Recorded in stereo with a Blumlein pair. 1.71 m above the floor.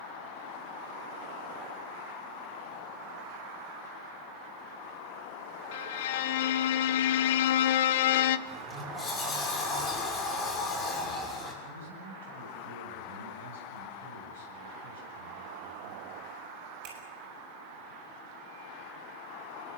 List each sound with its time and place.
5.7 s a violin: 55° left, 1.1 m
8.5 s a sliding door: 20° left, 6.5 m
11.6 s a man speaking: 60° right, 8.5 m
16.8 s a finger snap: 45° right, 8 m